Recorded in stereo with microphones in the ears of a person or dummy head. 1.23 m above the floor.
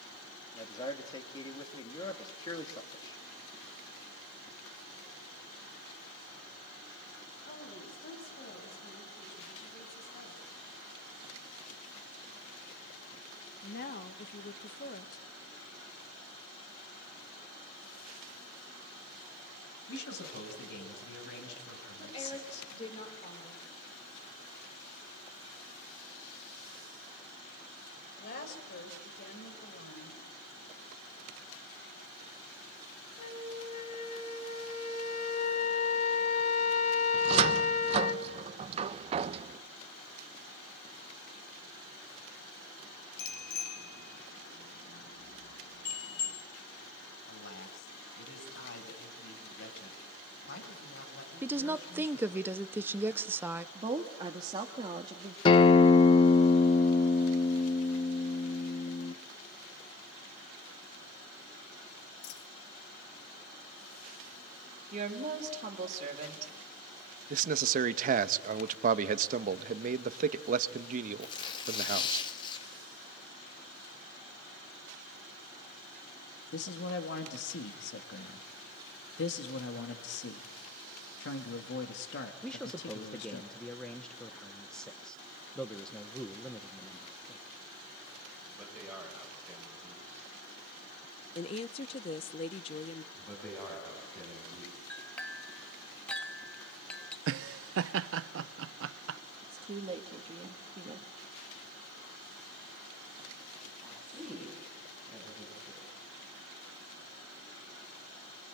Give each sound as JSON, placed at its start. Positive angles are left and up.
{"t": 0.5, "sound": "a man speaking", "side_deg": 25, "distance_m": 2.5}
{"t": 7.5, "sound": "a woman speaking", "side_deg": 55, "distance_m": 7.5}
{"t": 13.6, "sound": "a woman speaking", "side_deg": 55, "distance_m": 1.5}
{"t": 19.9, "sound": "a man speaking", "side_deg": 70, "distance_m": 6.5}
{"t": 22.0, "sound": "a woman speaking", "side_deg": 30, "distance_m": 5.0}
{"t": 28.2, "sound": "a woman speaking", "side_deg": 55, "distance_m": 6.5}
{"t": 33.2, "sound": "a flute", "side_deg": 40, "distance_m": 2.5}
{"t": 37.1, "sound": "a cupboard door", "side_deg": -35, "distance_m": 0.5}
{"t": 43.2, "sound": "a bicycle bell", "side_deg": 55, "distance_m": 7.0}
{"t": 47.3, "sound": "a man speaking", "side_deg": 70, "distance_m": 7.5}
{"t": 51.4, "sound": "a woman speaking", "side_deg": -10, "distance_m": 0.6}
{"t": 53.8, "sound": "a woman speaking", "side_deg": -25, "distance_m": 1.7}
{"t": 55.5, "sound": "a guitar", "side_deg": 30, "distance_m": 0.8}
{"t": 62.2, "sound": "a dropped coin", "side_deg": 60, "distance_m": 1.1}
{"t": 64.9, "sound": "a woman speaking", "side_deg": -40, "distance_m": 3.5}
{"t": 67.3, "sound": "a man speaking", "side_deg": -50, "distance_m": 0.9}
{"t": 71.2, "sound": "tearing paper", "side_deg": 30, "distance_m": 1.6}
{"t": 76.5, "sound": "a man speaking", "side_deg": 70, "distance_m": 1.8}
{"t": 82.4, "sound": "a man speaking", "side_deg": 5, "distance_m": 1.0}
{"t": 88.5, "sound": "a man speaking", "side_deg": -10, "distance_m": 8.0}
{"t": 91.3, "sound": "a woman speaking", "side_deg": 35, "distance_m": 0.6}
{"t": 93.1, "sound": "a man speaking", "side_deg": 10, "distance_m": 7.5}
{"t": 94.9, "sound": "a clink", "side_deg": 10, "distance_m": 1.0}
{"t": 97.3, "sound": "laughter", "side_deg": -75, "distance_m": 0.6}
{"t": 99.4, "sound": "a woman speaking", "side_deg": -25, "distance_m": 1.9}
{"t": 103.8, "sound": "a woman speaking", "side_deg": -5, "distance_m": 8.5}